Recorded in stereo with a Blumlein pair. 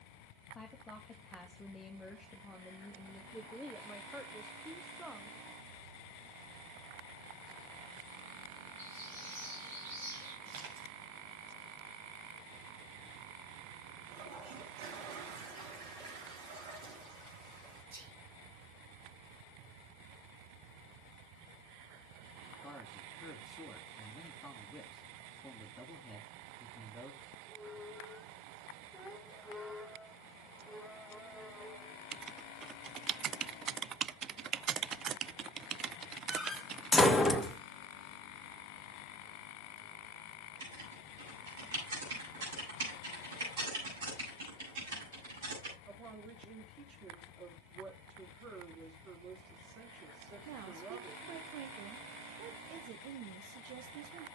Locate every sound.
0.6 s a woman speaking: 15° left, 1.8 m
3.3 s a woman speaking: straight ahead, 1.1 m
5.5 s keys jangling: 70° right, 9.5 m
8.8 s a bird: 65° right, 8 m
10.4 s crushing: 50° right, 4 m
14.1 s a toilet flushing: 50° right, 5 m
17.9 s whispering: 60° right, 6 m
22.6 s a man speaking: straight ahead, 2.5 m
27.2 s a squeak: straight ahead, 4 m
32.1 s writing: 25° right, 0.5 m
36.3 s a door slam: 10° left, 2 m
40.6 s writing: 70° right, 8 m
45.9 s a woman speaking: 30° right, 4.5 m
50.5 s a woman speaking: 45° right, 1.6 m